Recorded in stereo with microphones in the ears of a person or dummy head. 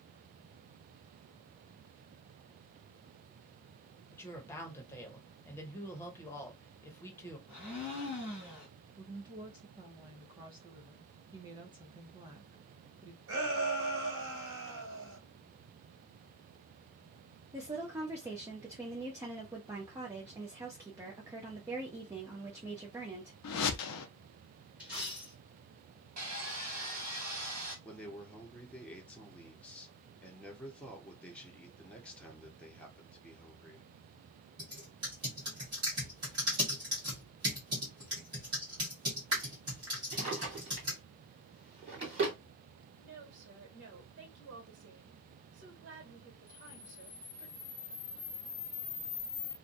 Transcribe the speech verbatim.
But you are bound to fail, and then who will help you all if we too... Moving towards the plow line across the river, he made out something black. This little conversation between the new tenant of Woodbine Cottage and his housekeeper occurred on the very evening on which Major Vernon... When they were hungry, they ate some leaves, and never thought what they should eat the next time that they happened to be hungry. No, sir, no. Thank you all the same. So glad we took the time, sir. But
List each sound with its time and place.
4.1 s a woman speaking: 15° left (ahead or behind), 1.0 m
7.5 s a blender: 10° right (ahead or behind), 1.7 m
9.0 s a woman speaking: 20° right (ahead or behind), 0.6 m
13.3 s a shout: 65° right (ahead or behind), 1.6 m
17.5 s a woman speaking: 15° right (ahead or behind), 0.6 m
23.4 s a whoosh: 80° left, 0.6 m
24.8 s a dropped coin: 5° right (ahead or behind), 0.9 m
26.2 s sawing: 40° right (ahead or behind), 1.8 m
27.9 s a man speaking: 10° left (ahead or behind), 0.8 m
34.6 s typing on a keyboard: 20° right (ahead or behind), 0.8 m
40.1 s a drawer: 30° right (ahead or behind), 1.6 m
43.0 s a woman speaking: 60° right (ahead or behind), 1.5 m
46.5 s a camera shutter: 50° left (ahead or behind), 0.7 m